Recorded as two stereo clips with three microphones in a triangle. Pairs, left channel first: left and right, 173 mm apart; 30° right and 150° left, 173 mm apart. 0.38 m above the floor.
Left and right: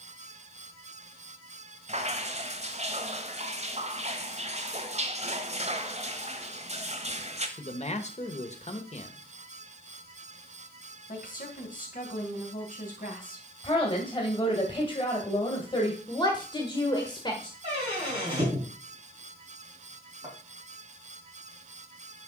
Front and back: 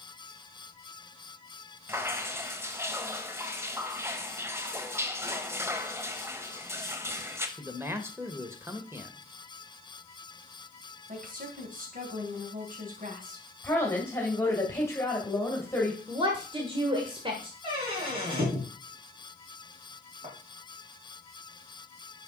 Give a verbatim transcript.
To the master who has come again. Like serpents struggling in a vulture's grasp. Parliament having voted a patriotic loan of thirty... What did you expect?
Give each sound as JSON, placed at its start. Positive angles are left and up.
{"t": 1.9, "sound": "dripping", "azimuth_deg": -135, "distance_m": 1.0}
{"t": 7.6, "sound": "a man speaking", "azimuth_deg": 85, "distance_m": 1.1}
{"t": 11.1, "sound": "a woman speaking", "azimuth_deg": 120, "distance_m": 2.5}
{"t": 13.6, "sound": "a woman speaking", "azimuth_deg": 40, "distance_m": 2.0}
{"t": 16.1, "sound": "a woman speaking", "azimuth_deg": 125, "distance_m": 1.4}
{"t": 17.6, "sound": "a squeak", "azimuth_deg": -150, "distance_m": 4.5}